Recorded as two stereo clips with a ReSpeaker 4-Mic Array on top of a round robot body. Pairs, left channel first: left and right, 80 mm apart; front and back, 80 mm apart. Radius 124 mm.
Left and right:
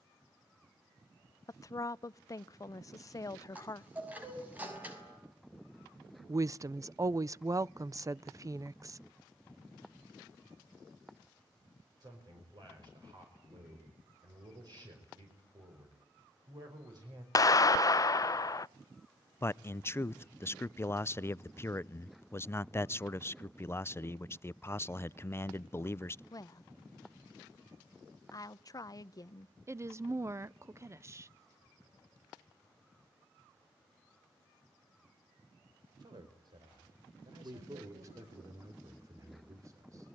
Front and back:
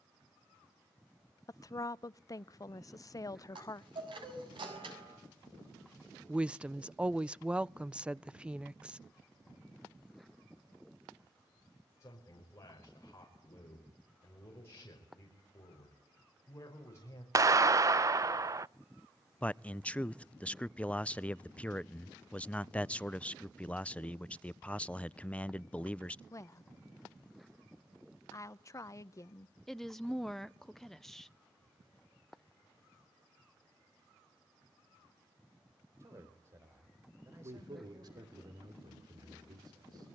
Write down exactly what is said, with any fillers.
A throb of thankfulness assailed her heart. Wisdom is always welcome, said the phoenix. Something flashed a hot blade, and the little ship leaped forward. Whoever was handling. But in truth, the scrupulosity of the Puritan was not that sort of scrupulosity which the apostle had commanded believers. Well, I'll try again. It is more coquettish. Good, said I. We fully expected an outbreak from the new princess.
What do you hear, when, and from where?
1.5 s a woman speaking: 45° left, 0.6 m
3.5 s a chime: 160° right, 5.5 m
6.3 s a woman speaking: 110° right, 0.6 m
12.0 s a man speaking: 55° right, 5.5 m
17.4 s a clap: 135° left, 0.5 m
19.4 s a man speaking: 60° left, 0.6 m
26.3 s a woman speaking: 50° left, 0.8 m
29.7 s a woman speaking: 80° right, 0.7 m
36.0 s a man speaking: 125° right, 4 m
37.4 s a man speaking: 140° right, 3 m